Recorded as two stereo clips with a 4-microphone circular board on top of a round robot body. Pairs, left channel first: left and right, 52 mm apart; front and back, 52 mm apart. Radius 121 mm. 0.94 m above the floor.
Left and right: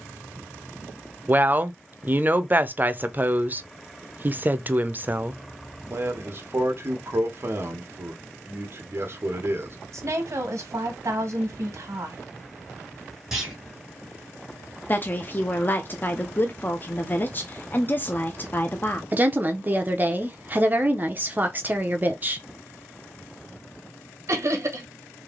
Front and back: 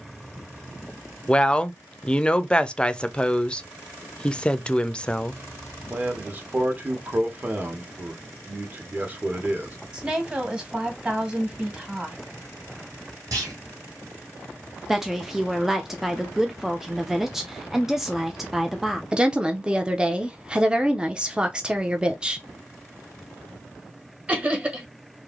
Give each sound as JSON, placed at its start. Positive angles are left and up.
{"t": 1.3, "sound": "a woman speaking", "azimuth_deg": -60, "distance_m": 0.6}
{"t": 5.9, "sound": "a man speaking", "azimuth_deg": -125, "distance_m": 1.2}
{"t": 9.9, "sound": "a woman speaking", "azimuth_deg": -110, "distance_m": 1.5}
{"t": 13.3, "sound": "a clunk", "azimuth_deg": -175, "distance_m": 2.0}
{"t": 14.9, "sound": "a woman speaking", "azimuth_deg": 100, "distance_m": 0.7}
{"t": 19.1, "sound": "a woman speaking", "azimuth_deg": -115, "distance_m": 0.8}
{"t": 24.3, "sound": "laughter", "azimuth_deg": -115, "distance_m": 1.4}